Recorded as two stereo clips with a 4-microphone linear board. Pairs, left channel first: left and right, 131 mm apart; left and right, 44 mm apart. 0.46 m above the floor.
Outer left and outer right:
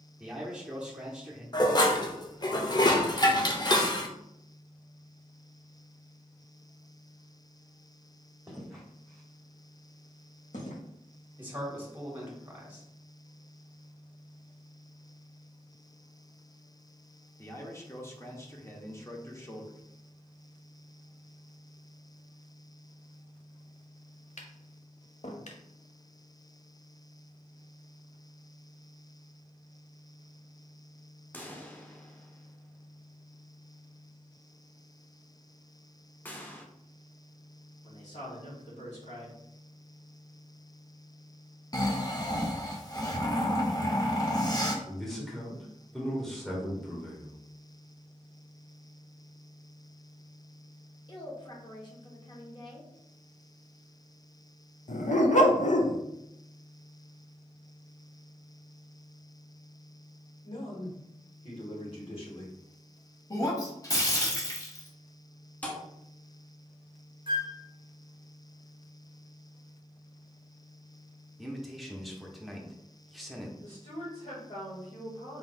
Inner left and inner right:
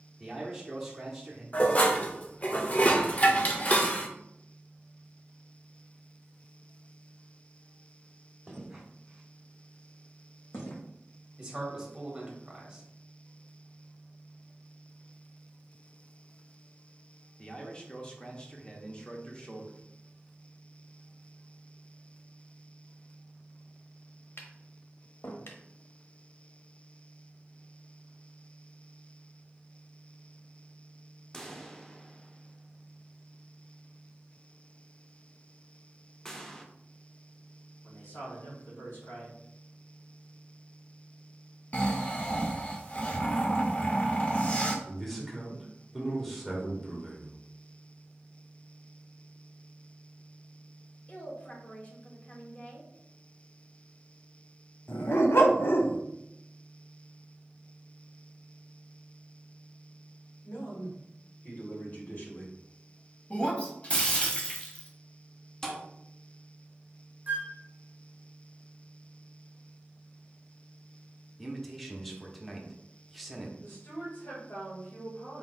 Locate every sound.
0.2 s a man speaking: 10° right (ahead or behind), 0.8 m
1.5 s dishes clattering: 35° left (ahead or behind), 0.6 m
8.5 s footsteps: 10° right (ahead or behind), 1.8 m; by 10.8 s 65° left (ahead or behind), 2 m
11.4 s a man speaking: 15° right (ahead or behind), 1.2 m
17.4 s a man speaking: 20° left (ahead or behind), 0.7 m
24.4 s tapping: 60° left (ahead or behind), 0.7 m
31.3 s a pop: 15° left (ahead or behind), 0.5 m
37.8 s a man speaking: 65° left (ahead or behind), 2 m
41.7 s snoring: 30° left (ahead or behind), 0.6 m
44.9 s a man speaking: 5° left (ahead or behind), 1.3 m
51.1 s a woman speaking: 35° left (ahead or behind), 0.8 m
54.9 s a dog barking: 70° left (ahead or behind), 0.5 m
60.4 s a man speaking: 45° left (ahead or behind), 1.7 m
63.3 s breaking glass: 25° left (ahead or behind), 0.7 m
65.6 s a thud: 10° left (ahead or behind), 1.0 m
67.3 s a flute: 40° right (ahead or behind), 0.8 m
71.4 s a man speaking: centre (ahead or behind), 0.8 m
73.6 s a woman speaking: 60° left (ahead or behind), 1.6 m